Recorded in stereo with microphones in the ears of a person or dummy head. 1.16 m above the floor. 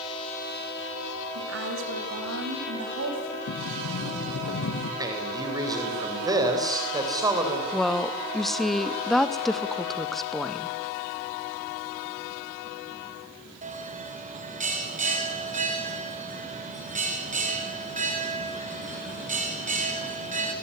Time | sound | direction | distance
1.4 | a woman speaking | 65° right (ahead or behind) | 6 m
3.5 | a sliding door | 70° left (ahead or behind) | 2 m
5.0 | a man speaking | 15° right (ahead or behind) | 4 m
7.7 | a woman speaking | 5° left (ahead or behind) | 1.6 m
13.6 | a bell | 35° right (ahead or behind) | 3 m